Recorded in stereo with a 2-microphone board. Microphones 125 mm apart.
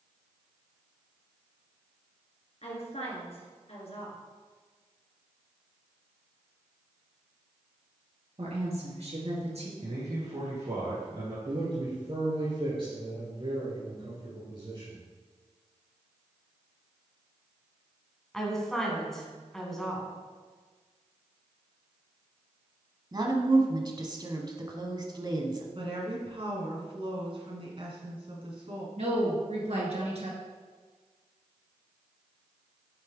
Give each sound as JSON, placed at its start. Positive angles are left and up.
{"t": 2.6, "sound": "a woman speaking", "side_deg": 60, "distance_m": 3.0}
{"t": 8.4, "sound": "a woman speaking", "side_deg": -60, "distance_m": 3.0}
{"t": 9.8, "sound": "a man speaking", "side_deg": -60, "distance_m": 2.5}
{"t": 11.4, "sound": "a man speaking", "side_deg": -50, "distance_m": 3.5}
{"t": 18.3, "sound": "a woman speaking", "side_deg": 5, "distance_m": 2.0}
{"t": 23.1, "sound": "a woman speaking", "side_deg": -35, "distance_m": 1.2}
{"t": 25.8, "sound": "a woman speaking", "side_deg": -50, "distance_m": 1.6}
{"t": 29.0, "sound": "a woman speaking", "side_deg": -60, "distance_m": 2.5}